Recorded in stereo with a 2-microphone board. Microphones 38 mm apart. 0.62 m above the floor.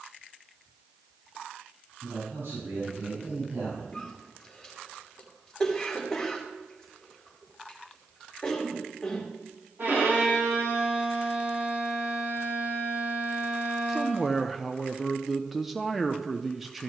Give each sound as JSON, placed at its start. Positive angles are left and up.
{"t": 2.0, "sound": "a man speaking", "side_deg": -80, "distance_m": 6.5}
{"t": 3.9, "sound": "a cough", "side_deg": 10, "distance_m": 2.5}
{"t": 9.8, "sound": "a violin", "side_deg": -60, "distance_m": 4.0}
{"t": 13.9, "sound": "a man speaking", "side_deg": -5, "distance_m": 0.7}